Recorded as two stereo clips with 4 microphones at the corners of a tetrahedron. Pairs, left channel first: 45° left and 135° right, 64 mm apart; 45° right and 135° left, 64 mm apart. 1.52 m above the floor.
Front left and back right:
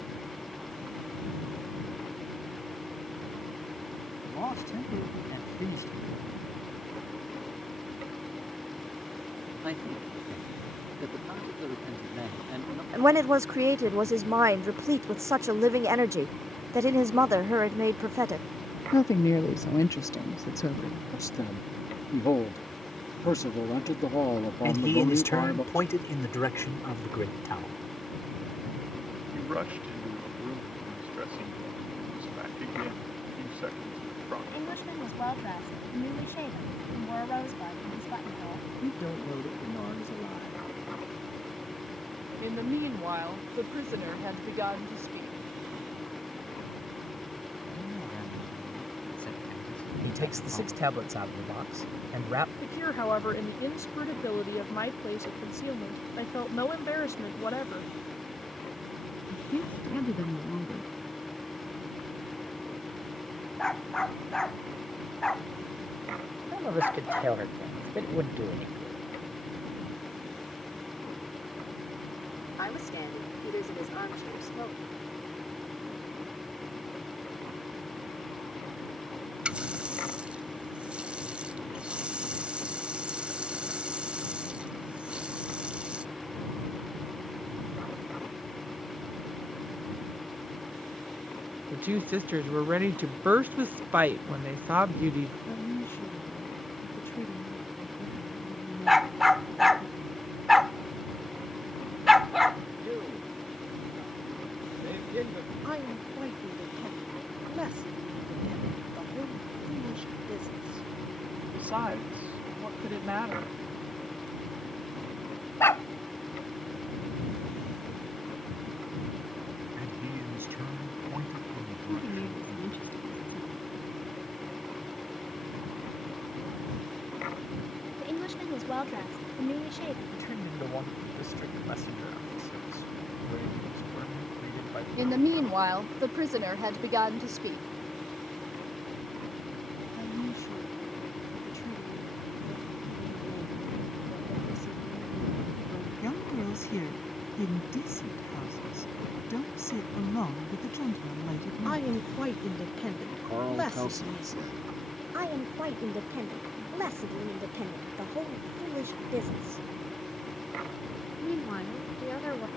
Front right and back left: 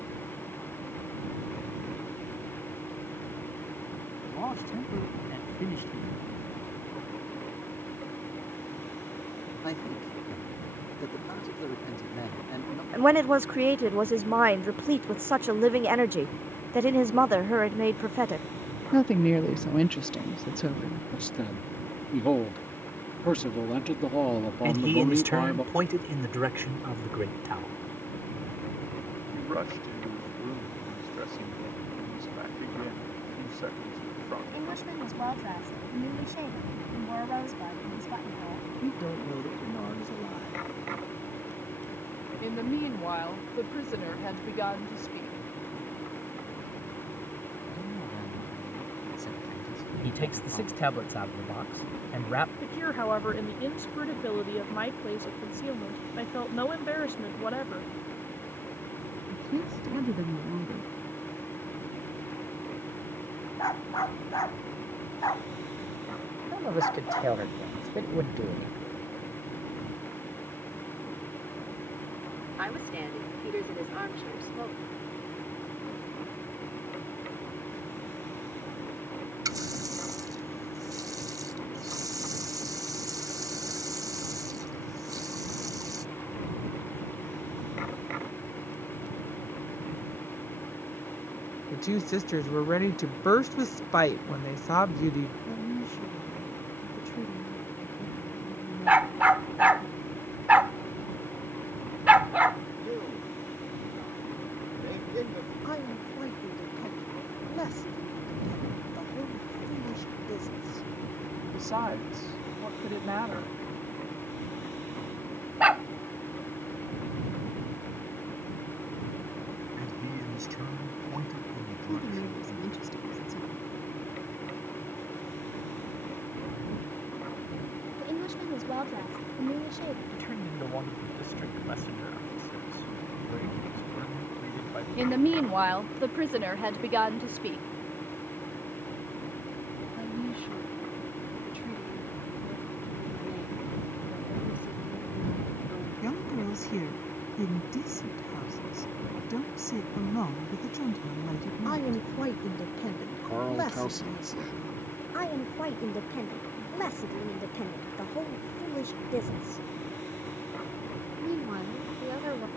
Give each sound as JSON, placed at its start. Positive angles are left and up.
{"t": 4.2, "sound": "a man speaking", "azimuth_deg": 10}
{"t": 9.6, "sound": "a man speaking", "azimuth_deg": -75}
{"t": 12.9, "sound": "a woman speaking", "azimuth_deg": -170}
{"t": 18.9, "sound": "a woman speaking", "azimuth_deg": 30}
{"t": 21.1, "sound": "a man speaking", "azimuth_deg": 25}
{"t": 24.6, "sound": "a man speaking", "azimuth_deg": 85}
{"t": 29.3, "sound": "a man speaking", "azimuth_deg": 160}
{"t": 34.5, "sound": "a woman speaking", "azimuth_deg": 95}
{"t": 38.8, "sound": "a man speaking", "azimuth_deg": 5}
{"t": 42.4, "sound": "a woman speaking", "azimuth_deg": -90}
{"t": 47.7, "sound": "a man speaking", "azimuth_deg": -25}
{"t": 50.0, "sound": "a man speaking", "azimuth_deg": -100}
{"t": 52.6, "sound": "a woman speaking", "azimuth_deg": 10}
{"t": 59.3, "sound": "a woman speaking", "azimuth_deg": 110}
{"t": 63.6, "sound": "a dog barking", "azimuth_deg": -35}
{"t": 66.5, "sound": "a man speaking", "azimuth_deg": 165}
{"t": 72.6, "sound": "a woman speaking", "azimuth_deg": 70}
{"t": 79.5, "sound": "a running tap", "azimuth_deg": 155}
{"t": 91.7, "sound": "a woman speaking", "azimuth_deg": -75}
{"t": 95.5, "sound": "a woman speaking", "azimuth_deg": -5}
{"t": 98.9, "sound": "a dog barking", "azimuth_deg": 145}
{"t": 102.8, "sound": "a man speaking", "azimuth_deg": 165}
{"t": 105.6, "sound": "a woman speaking", "azimuth_deg": -60}
{"t": 111.5, "sound": "a woman speaking", "azimuth_deg": 160}
{"t": 115.6, "sound": "a dog barking", "azimuth_deg": 75}
{"t": 119.8, "sound": "a man speaking", "azimuth_deg": 170}
{"t": 121.9, "sound": "a woman speaking", "azimuth_deg": -20}
{"t": 128.0, "sound": "a woman speaking", "azimuth_deg": 135}
{"t": 130.1, "sound": "a man speaking", "azimuth_deg": 10}
{"t": 135.0, "sound": "a woman speaking", "azimuth_deg": -165}
{"t": 139.9, "sound": "a woman speaking", "azimuth_deg": 70}
{"t": 146.0, "sound": "a woman speaking", "azimuth_deg": 0}
{"t": 151.7, "sound": "a woman speaking", "azimuth_deg": -35}
{"t": 153.2, "sound": "a man speaking", "azimuth_deg": -140}
{"t": 155.1, "sound": "a woman speaking", "azimuth_deg": -90}
{"t": 161.2, "sound": "a woman speaking", "azimuth_deg": 115}